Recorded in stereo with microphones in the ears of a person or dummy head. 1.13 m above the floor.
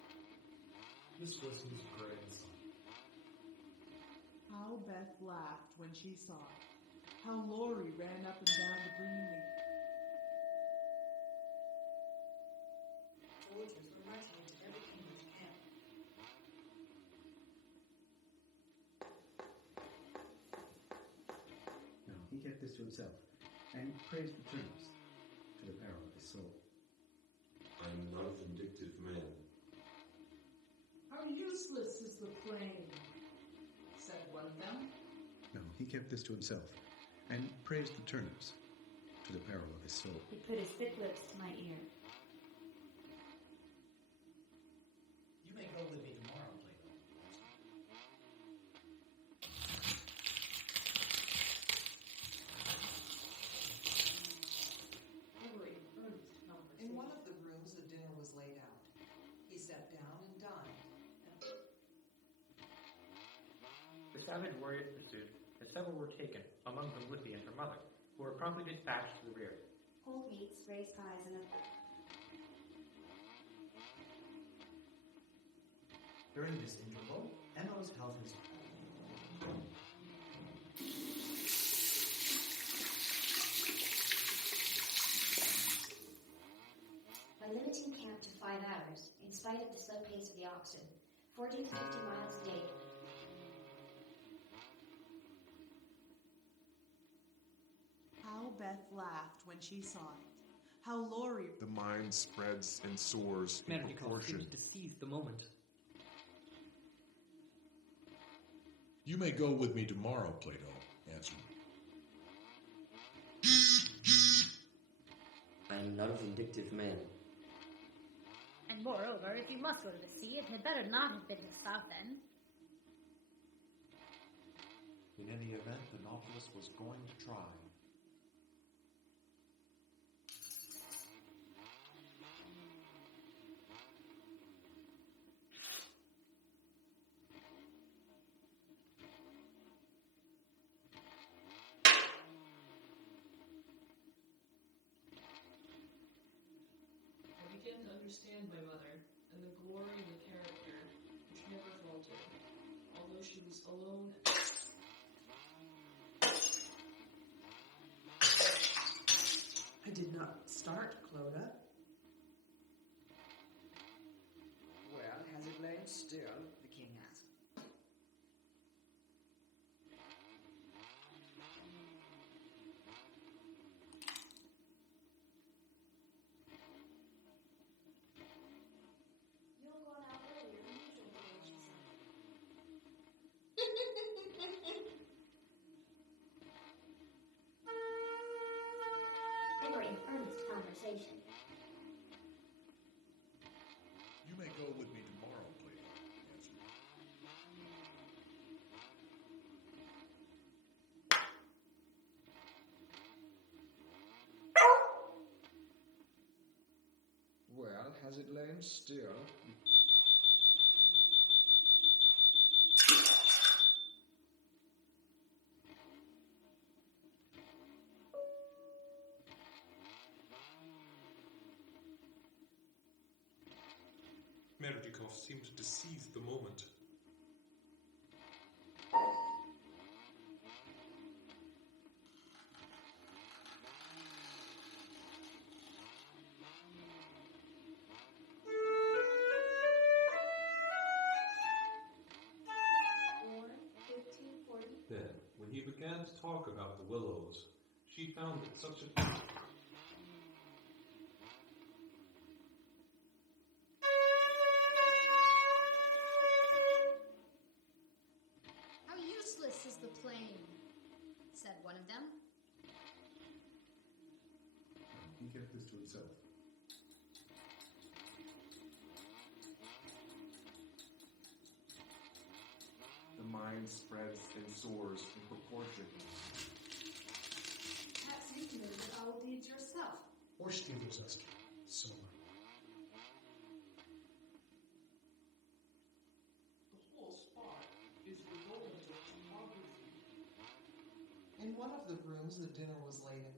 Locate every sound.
1.2 s a man speaking: 20° left (ahead or behind), 3 m
4.5 s a woman speaking: 20° left (ahead or behind), 0.6 m
8.5 s a clink: 35° left (ahead or behind), 1.0 m
13.4 s a woman speaking: 65° left (ahead or behind), 2 m
19.0 s dripping: 5° right (ahead or behind), 0.8 m
22.1 s a man speaking: 25° left (ahead or behind), 0.9 m
27.8 s a man speaking: 50° right (ahead or behind), 2.5 m
31.1 s a woman speaking: 20° right (ahead or behind), 4 m
35.5 s a man speaking: 60° left (ahead or behind), 0.7 m
40.3 s a woman speaking: 30° right (ahead or behind), 0.9 m
45.4 s a man speaking: 70° left (ahead or behind), 3 m
49.4 s a crack: 35° right (ahead or behind), 0.7 m
55.4 s a woman speaking: 70° left (ahead or behind), 4 m
56.8 s a woman speaking: 55° left (ahead or behind), 2.5 m
61.4 s a cowbell: 50° right (ahead or behind), 4 m
64.1 s a man speaking: 5° left (ahead or behind), 1.3 m
70.0 s a woman speaking: 25° left (ahead or behind), 1.9 m
71.5 s a piano: 80° right, 1.3 m
76.3 s a man speaking: 70° left (ahead or behind), 2.0 m
78.5 s a sliding door: 35° right (ahead or behind), 2 m
80.8 s a running tap: centre (ahead or behind), 0.8 m
87.4 s a woman speaking: 10° left (ahead or behind), 3.5 m
91.7 s a guitar: 20° left (ahead or behind), 3 m
98.2 s a woman speaking: 5° right (ahead or behind), 0.5 m
101.6 s a man speaking: 85° left, 0.5 m
103.7 s a man speaking: 10° right (ahead or behind), 0.6 m
109.1 s a man speaking: 25° left (ahead or behind), 0.6 m
113.4 s a phone buzzing: 45° right (ahead or behind), 0.6 m
115.7 s a man speaking: 40° right (ahead or behind), 0.8 m
118.7 s a woman speaking: 10° right (ahead or behind), 0.6 m
125.2 s a man speaking: 20° left (ahead or behind), 0.7 m
130.3 s keys jangling: 40° left (ahead or behind), 1.0 m
135.5 s a whoosh: 5° left (ahead or behind), 2 m
141.8 s a clap: 60° right (ahead or behind), 1.3 m
147.4 s a woman speaking: 65° right (ahead or behind), 3.5 m
154.2 s breaking glass: 85° left, 4 m
159.8 s a woman speaking: 75° right (ahead or behind), 1.3 m
164.8 s a man speaking: 40° left (ahead or behind), 0.9 m
167.6 s a snare drum: 65° left (ahead or behind), 1.2 m
173.9 s a dropped coin: 45° left (ahead or behind), 0.8 m
179.6 s a woman speaking: 30° right (ahead or behind), 1.8 m
183.6 s laughter: 25° left (ahead or behind), 3 m
187.7 s a flute: 25° right (ahead or behind), 0.6 m
189.6 s a woman speaking: 35° left (ahead or behind), 2.5 m
194.2 s a man speaking: 55° left (ahead or behind), 0.9 m
201.1 s a clap: 70° left (ahead or behind), 0.8 m
204.6 s a dog barking: 5° right (ahead or behind), 1.1 m
207.5 s a man speaking: 30° right (ahead or behind), 0.7 m
209.7 s an alarm: 80° left, 1.6 m
212.8 s a splash: 65° right (ahead or behind), 2.5 m
218.1 s a piano: 5° right (ahead or behind), 1.3 m
224.6 s a man speaking: 55° left (ahead or behind), 1.2 m
228.9 s a piano: 50° left (ahead or behind), 3.5 m
232.1 s a squeak: 30° left (ahead or behind), 2 m
238.4 s a flute: 55° left (ahead or behind), 2.5 m
243.2 s a woman speaking: 75° left (ahead or behind), 3.5 m
244.9 s a man speaking: 15° right (ahead or behind), 1.4 m
249.0 s a thud: 5° right (ahead or behind), 1.0 m
253.8 s a flute: 40° right (ahead or behind), 2 m
258.9 s a woman speaking: 65° left (ahead or behind), 0.9 m
264.9 s a man speaking: 40° left (ahead or behind), 1.4 m
266.7 s ticking: 25° left (ahead or behind), 4 m
273.2 s a man speaking: 30° left (ahead or behind), 1.2 m
276.0 s a crack: 10° right (ahead or behind), 1.0 m
278.0 s a woman speaking: 70° left (ahead or behind), 1.6 m
280.4 s a man speaking: 75° left (ahead or behind), 2 m
286.7 s a woman speaking: 35° left (ahead or behind), 3.5 m
291.4 s a woman speaking: 30° right (ahead or behind), 2.5 m